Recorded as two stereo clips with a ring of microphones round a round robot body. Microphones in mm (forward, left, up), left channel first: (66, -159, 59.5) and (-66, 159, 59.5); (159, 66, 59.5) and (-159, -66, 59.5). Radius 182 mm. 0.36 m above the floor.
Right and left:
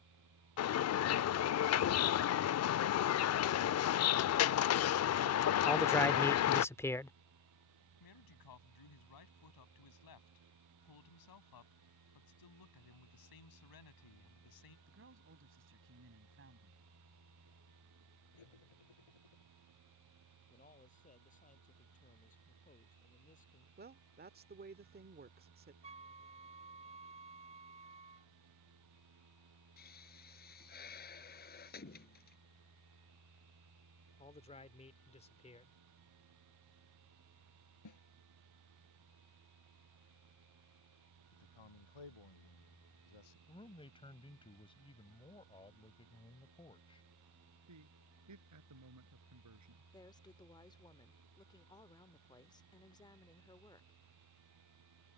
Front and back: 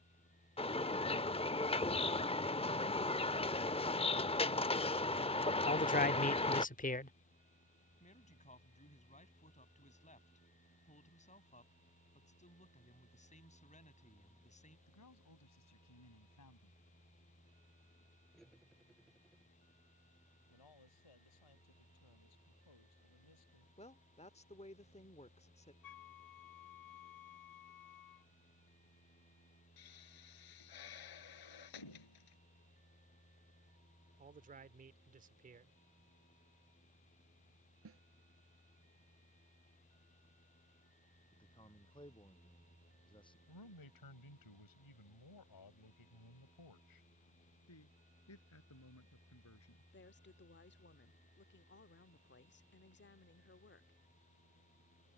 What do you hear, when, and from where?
0.6 s a bird: 45° right
5.7 s a man speaking: 5° left
8.0 s a man speaking: 45° right
14.9 s a man speaking: 60° left
18.3 s cutlery clinking: 65° right
20.5 s a man speaking: straight ahead
23.8 s a woman speaking: 80° left
25.8 s a flute: 40° left
29.8 s a pop: 5° right
34.2 s a man speaking: 120° right
37.9 s a snare drum: 105° right
41.3 s a man speaking: 55° right
43.5 s a man speaking: 5° left
47.7 s a man speaking: 70° left
49.9 s a woman speaking: straight ahead